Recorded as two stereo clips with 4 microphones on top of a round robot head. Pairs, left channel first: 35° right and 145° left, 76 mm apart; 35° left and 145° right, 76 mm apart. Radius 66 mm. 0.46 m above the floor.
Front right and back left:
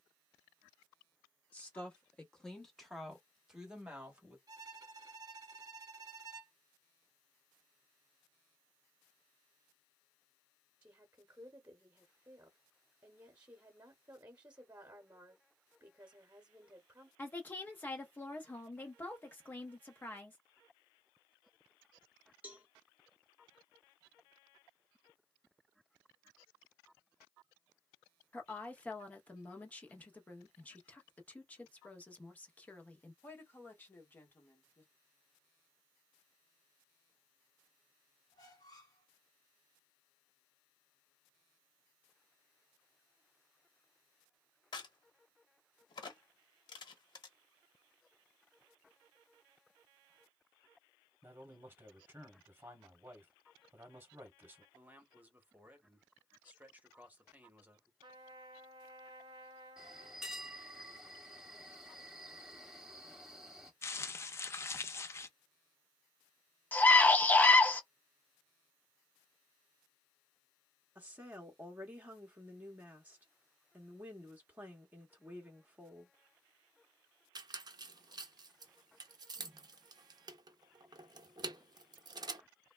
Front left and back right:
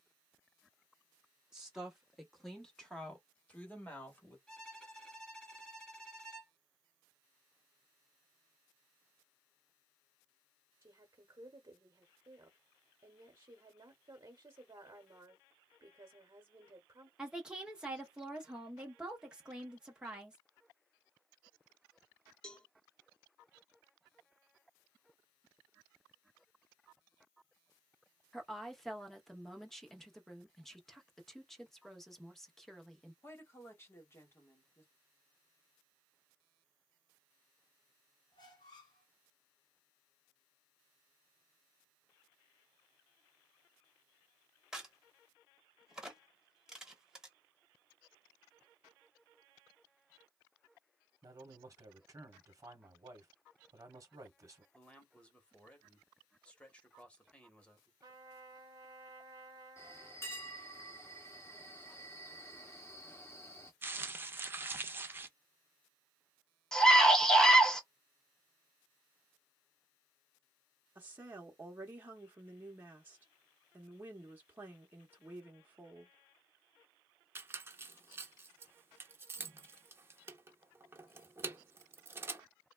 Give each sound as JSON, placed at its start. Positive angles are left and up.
{"t": 1.5, "sound": "a woman speaking", "azimuth_deg": -75, "distance_m": 1.3}
{"t": 4.5, "sound": "a violin", "azimuth_deg": 115, "distance_m": 0.9}
{"t": 10.8, "sound": "a woman speaking", "azimuth_deg": -165, "distance_m": 1.1}
{"t": 17.2, "sound": "a woman speaking", "azimuth_deg": -75, "distance_m": 0.8}
{"t": 22.4, "sound": "a cowbell", "azimuth_deg": 100, "distance_m": 0.9}
{"t": 28.3, "sound": "a woman speaking", "azimuth_deg": -40, "distance_m": 0.8}
{"t": 33.2, "sound": "a woman speaking", "azimuth_deg": 5, "distance_m": 1.3}
{"t": 38.3, "sound": "a squeak", "azimuth_deg": 5, "distance_m": 0.9}
{"t": 44.7, "sound": "a crack", "azimuth_deg": -60, "distance_m": 1.0}
{"t": 51.2, "sound": "a man speaking", "azimuth_deg": -170, "distance_m": 1.3}
{"t": 54.7, "sound": "a man speaking", "azimuth_deg": 95, "distance_m": 1.3}
{"t": 58.0, "sound": "a trumpet", "azimuth_deg": 175, "distance_m": 0.7}
{"t": 59.8, "sound": "a bell", "azimuth_deg": 65, "distance_m": 1.2}
{"t": 63.8, "sound": "crumpling", "azimuth_deg": -85, "distance_m": 0.6}
{"t": 66.7, "sound": "a scream", "azimuth_deg": -30, "distance_m": 0.8}
{"t": 71.0, "sound": "a woman speaking", "azimuth_deg": -175, "distance_m": 0.9}
{"t": 77.3, "sound": "a squeak", "azimuth_deg": 160, "distance_m": 0.6}